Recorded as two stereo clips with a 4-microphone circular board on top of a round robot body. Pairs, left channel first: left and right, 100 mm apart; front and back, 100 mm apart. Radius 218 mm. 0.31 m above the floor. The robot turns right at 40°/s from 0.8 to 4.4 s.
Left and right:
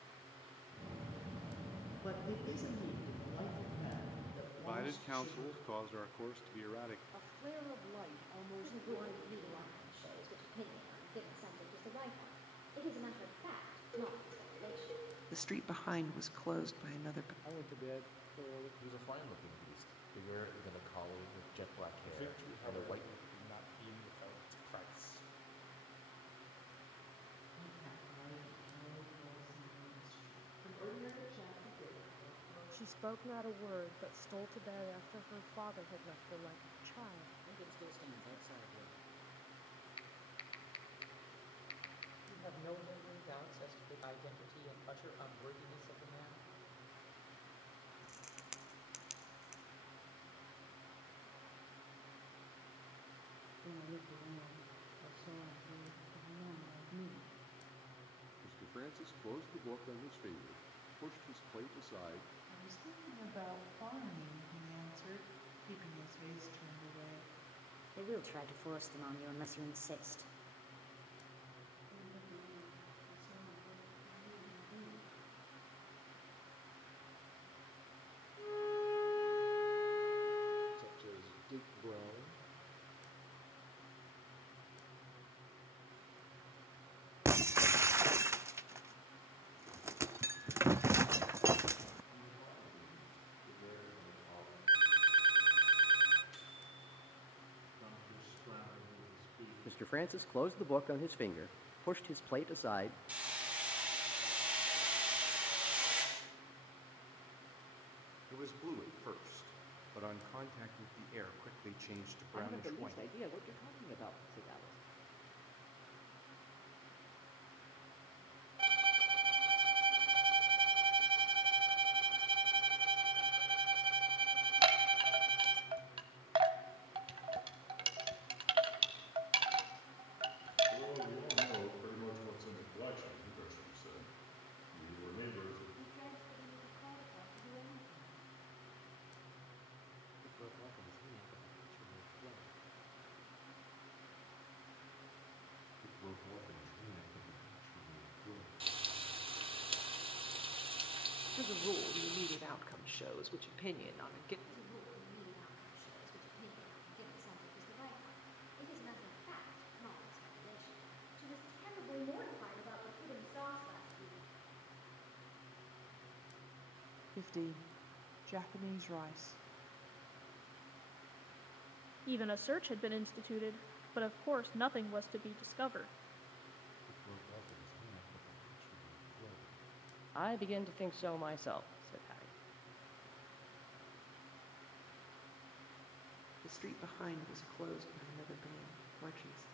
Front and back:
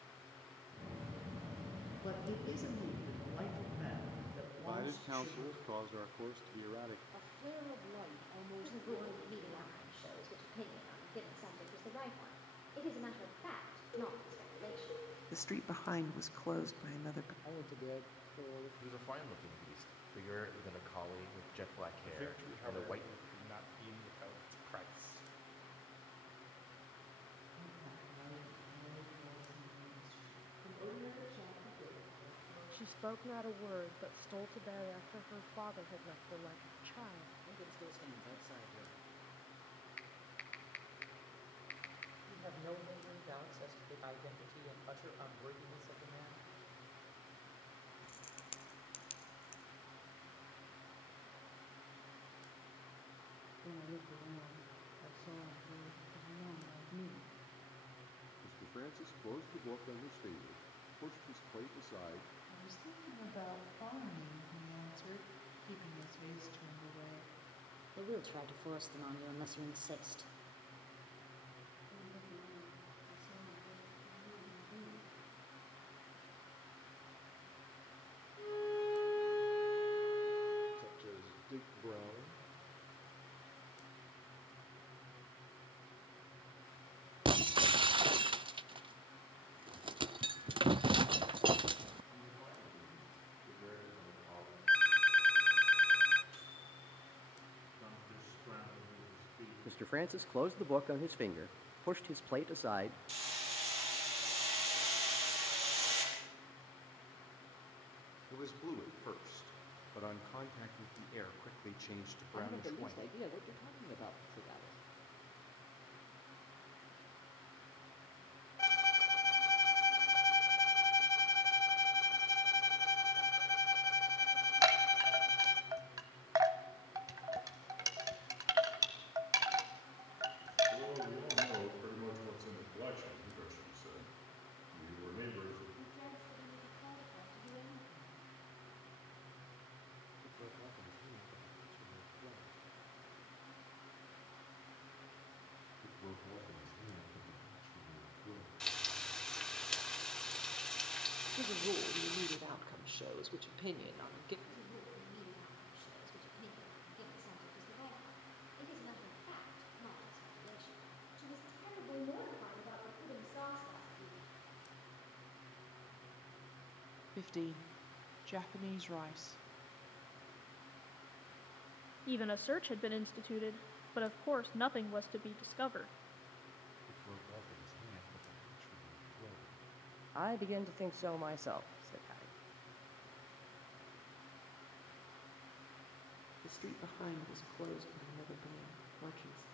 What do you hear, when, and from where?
2.0 s a man speaking: 25° left, 7 m; by 5.6 s 120° left, 7 m
4.6 s a man speaking: 170° left, 1.2 m
7.1 s a woman speaking: 155° right, 2.5 m
8.6 s a woman speaking: 75° right, 3 m
13.9 s dishes clattering: straight ahead, 7.5 m
15.3 s a woman speaking: 10° left, 1.4 m
17.4 s a man speaking: 20° left, 1.3 m
18.8 s a man speaking: 80° left, 2.5 m
22.1 s a man speaking: 110° left, 2.5 m
27.6 s a woman speaking: 170° left, 6.5 m
30.6 s a woman speaking: 160° left, 7.5 m
32.7 s a woman speaking: 120° right, 1.0 m
37.5 s a man speaking: 105° right, 2.0 m
40.0 s typing on a keyboard: 75° left, 1.9 m
42.3 s a woman speaking: 130° left, 3 m
48.0 s a crack: 5° right, 1.5 m
53.6 s a woman speaking: 70° right, 2 m
58.4 s a man speaking: 5° right, 1.5 m
62.5 s a woman speaking: 30° right, 4.5 m
68.0 s a woman speaking: 150° right, 1.7 m
71.9 s a woman speaking: 100° right, 9.5 m
78.4 s a violin: 35° left, 7.5 m
80.8 s a man speaking: 110° right, 1.8 m
87.2 s breaking glass: 150° right, 0.5 m
92.1 s a man speaking: 100° left, 10 m
94.7 s a phone ringing: 75° right, 0.5 m
96.3 s a microwave: 175° right, 7.5 m
97.8 s a man speaking: 120° right, 6.5 m
99.7 s a man speaking: 135° left, 0.9 m
103.1 s hammering: 165° right, 5 m
108.3 s a man speaking: 40° right, 2 m
112.3 s a man speaking: 30° left, 1.6 m
118.6 s a violin: 60° right, 0.8 m
124.6 s a chime: 125° right, 0.7 m
130.7 s a man speaking: 130° left, 8.5 m
135.8 s a woman speaking: 25° left, 4.5 m
140.2 s a man speaking: 170° left, 1.9 m
145.8 s a man speaking: 30° left, 5 m
148.6 s frying: 85° right, 1.7 m
151.4 s a woman speaking: 165° left, 1.9 m
154.5 s a woman speaking: 30° left, 7 m
161.2 s a woman speaking: 15° left, 9.5 m
167.2 s a woman speaking: 95° right, 1.4 m
172.1 s a woman speaking: 50° right, 0.9 m
176.9 s a man speaking: 95° left, 2.5 m
180.2 s a woman speaking: 155° left, 0.9 m
186.4 s a woman speaking: 10° left, 1.9 m